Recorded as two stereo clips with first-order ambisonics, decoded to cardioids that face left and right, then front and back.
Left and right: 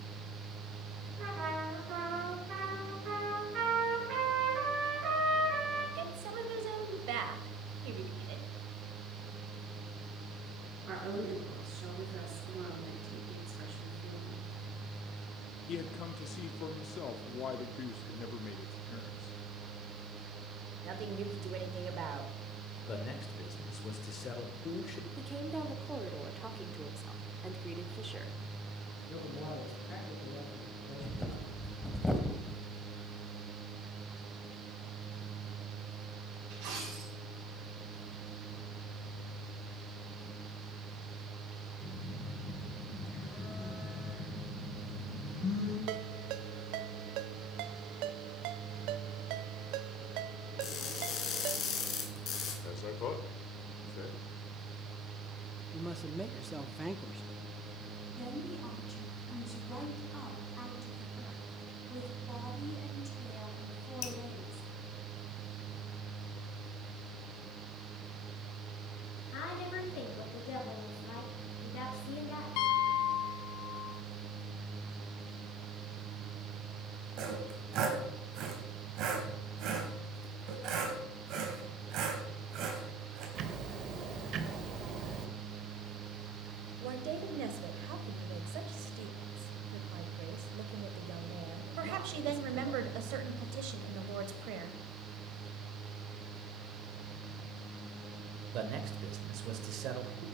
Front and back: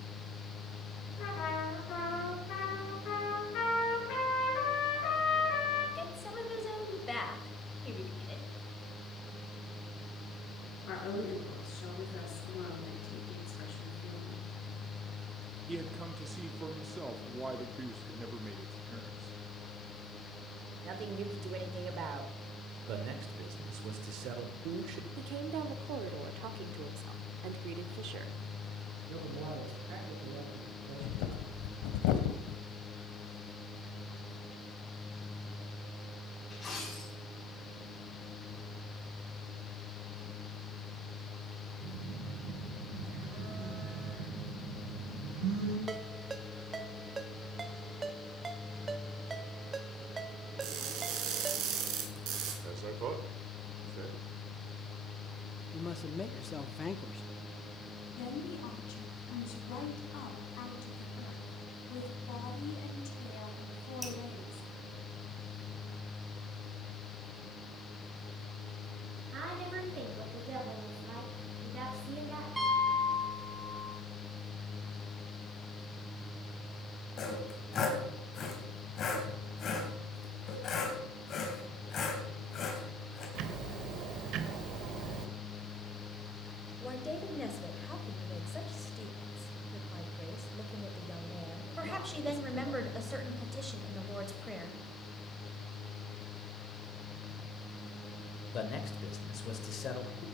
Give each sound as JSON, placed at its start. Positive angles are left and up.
{"t": 1.2, "sound": "a trumpet", "azimuth_deg": -40, "distance_m": 6.0}
{"t": 6.0, "sound": "a woman speaking", "azimuth_deg": -80, "distance_m": 2.5}
{"t": 10.9, "sound": "a woman speaking", "azimuth_deg": -40, "distance_m": 6.0}
{"t": 15.7, "sound": "a man speaking", "azimuth_deg": 110, "distance_m": 0.8}
{"t": 20.8, "sound": "a woman speaking", "azimuth_deg": -135, "distance_m": 1.5}
{"t": 22.9, "sound": "a man speaking", "azimuth_deg": 155, "distance_m": 1.4}
{"t": 25.2, "sound": "a woman speaking", "azimuth_deg": -165, "distance_m": 1.2}
{"t": 29.1, "sound": "a man speaking", "azimuth_deg": 160, "distance_m": 7.5}
{"t": 31.0, "sound": "breathing", "azimuth_deg": 5, "distance_m": 1.2}
{"t": 36.5, "sound": "a dropped coin", "azimuth_deg": -70, "distance_m": 6.5}
{"t": 41.8, "sound": "a phone buzzing", "azimuth_deg": 155, "distance_m": 5.0}
{"t": 45.9, "sound": "a ringtone", "azimuth_deg": -105, "distance_m": 0.7}
{"t": 50.6, "sound": "crushing", "azimuth_deg": 145, "distance_m": 4.0}
{"t": 52.6, "sound": "a man speaking", "azimuth_deg": 135, "distance_m": 1.7}
{"t": 55.7, "sound": "a man speaking", "azimuth_deg": -20, "distance_m": 0.6}
{"t": 58.2, "sound": "a woman speaking", "azimuth_deg": 0, "distance_m": 4.0}
{"t": 64.0, "sound": "dripping", "azimuth_deg": 95, "distance_m": 2.5}
{"t": 69.3, "sound": "a woman speaking", "azimuth_deg": 120, "distance_m": 8.5}
{"t": 72.6, "sound": "a piano", "azimuth_deg": 100, "distance_m": 4.0}
{"t": 77.2, "sound": "sawing", "azimuth_deg": -55, "distance_m": 3.5}
{"t": 83.3, "sound": "ticking", "azimuth_deg": -140, "distance_m": 1.4}
{"t": 86.8, "sound": "a woman speaking", "azimuth_deg": -80, "distance_m": 1.8}
{"t": 91.8, "sound": "a woman speaking", "azimuth_deg": -95, "distance_m": 2.0}
{"t": 98.5, "sound": "a man speaking", "azimuth_deg": -55, "distance_m": 1.7}